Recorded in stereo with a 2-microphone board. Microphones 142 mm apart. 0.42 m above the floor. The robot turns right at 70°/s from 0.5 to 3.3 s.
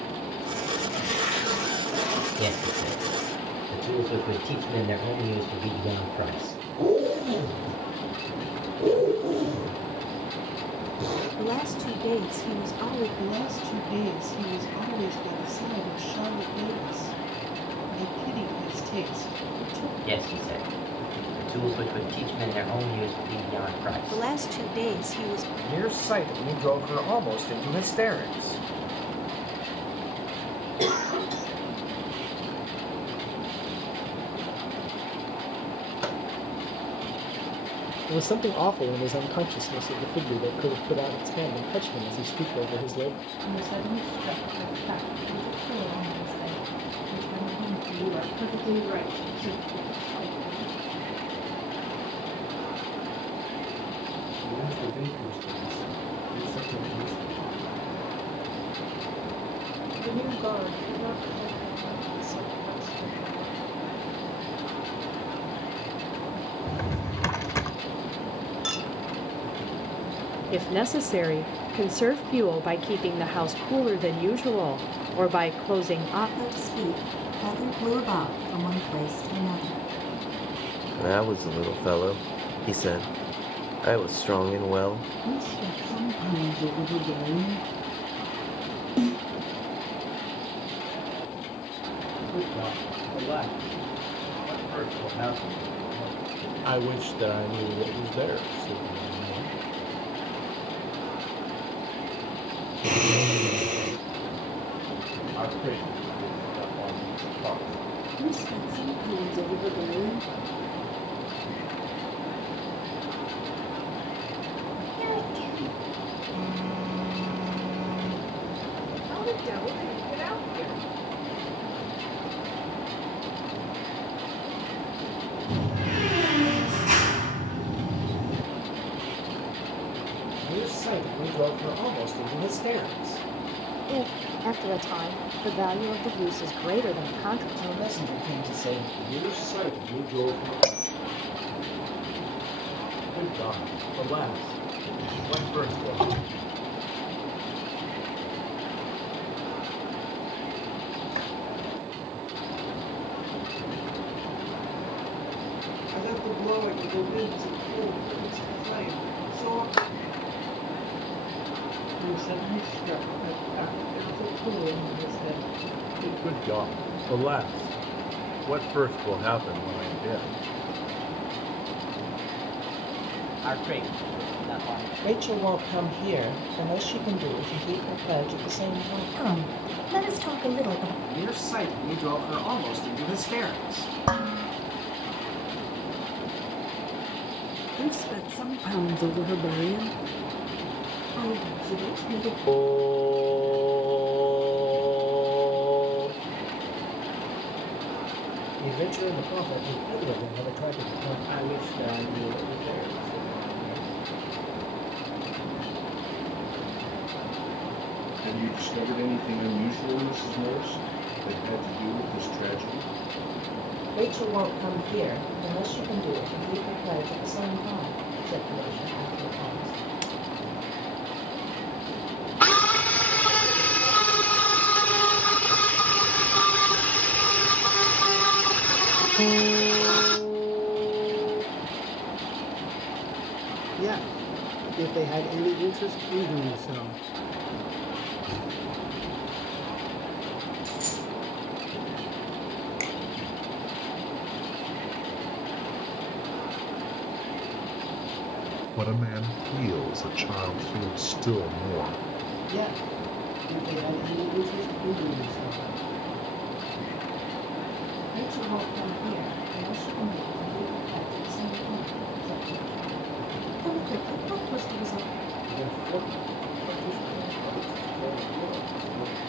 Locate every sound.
0.9 s a cupboard door: 110° left, 5 m; by 2.3 s 155° right, 5 m
2.4 s a man speaking: 140° right, 6 m; by 6.6 s 80° right, 6 m
6.8 s a zipper: 40° right (ahead or behind), 3 m
11.4 s a woman speaking: 30° left (ahead or behind), 1.2 m
13.2 s a woman speaking: 55° right (ahead or behind), 4 m
20.1 s a man speaking: 10° left (ahead or behind), 3.5 m
24.1 s a woman speaking: 5° left (ahead or behind), 1.0 m
25.6 s a man speaking: 15° left (ahead or behind), 1.6 m
30.8 s a cough: 55° right (ahead or behind), 1.5 m
36.0 s a microwave: 15° right (ahead or behind), 1.3 m
38.1 s a man speaking: 35° left (ahead or behind), 0.9 m
43.5 s a woman speaking: 35° right (ahead or behind), 3 m
47.9 s a woman speaking: 25° right (ahead or behind), 4.5 m
54.4 s a man speaking: 15° right (ahead or behind), 3 m
60.0 s a woman speaking: 45° right (ahead or behind), 1.9 m
66.7 s a drawer: 20° left (ahead or behind), 0.8 m
68.6 s a clink: 5° right (ahead or behind), 0.6 m
70.5 s a woman speaking: 5° right (ahead or behind), 0.8 m
76.4 s a woman speaking: 20° left (ahead or behind), 4 m
81.0 s a man speaking: 10° left (ahead or behind), 0.9 m
85.2 s a woman speaking: 25° left (ahead or behind), 3.5 m
89.0 s a snare drum: 10° right (ahead or behind), 3 m
92.3 s a man speaking: 15° left (ahead or behind), 3 m
96.7 s a man speaking: 45° right (ahead or behind), 1.3 m
102.8 s snoring: 70° right (ahead or behind), 2.5 m
105.3 s a man speaking: 25° right (ahead or behind), 1.8 m
108.2 s a woman speaking: 30° right (ahead or behind), 6 m
115.0 s a child speaking: 55° right (ahead or behind), 2.5 m
116.3 s a phone buzzing: 25° right (ahead or behind), 3.5 m
119.1 s a woman speaking: 5° right (ahead or behind), 1.7 m
125.5 s a door slam: 60° right (ahead or behind), 4.5 m
130.4 s a man speaking: 50° right (ahead or behind), 6.5 m
133.9 s a woman speaking: 20° right (ahead or behind), 0.8 m
137.6 s a man speaking: 40° right (ahead or behind), 2.5 m
139.0 s a man speaking: 45° right (ahead or behind), 6.5 m
140.6 s a bell: 35° left (ahead or behind), 1.8 m
143.2 s a man speaking: 35° left (ahead or behind), 2 m
145.0 s a drawer: 50° right (ahead or behind), 7 m
151.1 s a clap: 50° right (ahead or behind), 7 m
155.9 s a woman speaking: 70° right (ahead or behind), 5 m
159.7 s a clap: 35° left (ahead or behind), 0.6 m
162.0 s a woman speaking: 65° right (ahead or behind), 5 m
166.2 s a man speaking: 15° right (ahead or behind), 1.0 m
173.4 s a man speaking: 10° right (ahead or behind), 2.0 m
175.0 s a woman speaking: 55° right (ahead or behind), 1.6 m
179.2 s a woman speaking: 10° right (ahead or behind), 1.9 m
181.0 s a man speaking: 5° right (ahead or behind), 4 m
184.1 s dishes clattering: 30° right (ahead or behind), 1.0 m
187.8 s a woman speaking: 15° left (ahead or behind), 1.2 m
191.2 s a woman speaking: 15° right (ahead or behind), 3.5 m
192.5 s singing: 40° left (ahead or behind), 0.7 m
198.6 s a man speaking: 50° left (ahead or behind), 1.6 m
201.3 s a man speaking: 75° right (ahead or behind), 4 m
208.2 s a man speaking: 70° right (ahead or behind), 5.5 m
214.0 s a woman speaking: 35° right (ahead or behind), 2 m
220.0 s a ringtone: 65° left (ahead or behind), 1.4 m
222.4 s a scream: 10° left (ahead or behind), 0.9 m
229.2 s a guitar: 10° left (ahead or behind), 1.9 m
233.8 s a man speaking: 25° right (ahead or behind), 0.9 m
238.3 s a bird: 50° right (ahead or behind), 7.5 m
240.7 s a dropped coin: 75° right (ahead or behind), 5 m
242.8 s a finger snap: 45° right (ahead or behind), 2 m
248.8 s a man speaking: 5° right (ahead or behind), 0.9 m
252.5 s a man speaking: 50° right (ahead or behind), 3.5 m
258.1 s a woman speaking: 60° right (ahead or behind), 3 m
263.6 s a woman speaking: 15° right (ahead or behind), 3 m
265.5 s a man speaking: 45° right (ahead or behind), 4 m